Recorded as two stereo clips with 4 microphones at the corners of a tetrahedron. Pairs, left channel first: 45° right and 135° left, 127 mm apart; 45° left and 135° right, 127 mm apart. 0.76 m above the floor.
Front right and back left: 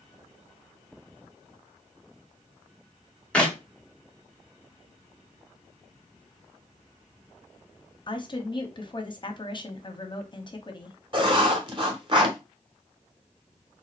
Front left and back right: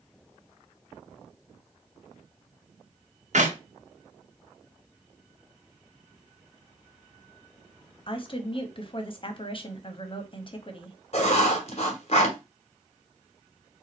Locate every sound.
3.3 s a clap: 125° right, 1.1 m
8.1 s a woman speaking: straight ahead, 0.9 m
11.1 s writing: 85° left, 1.2 m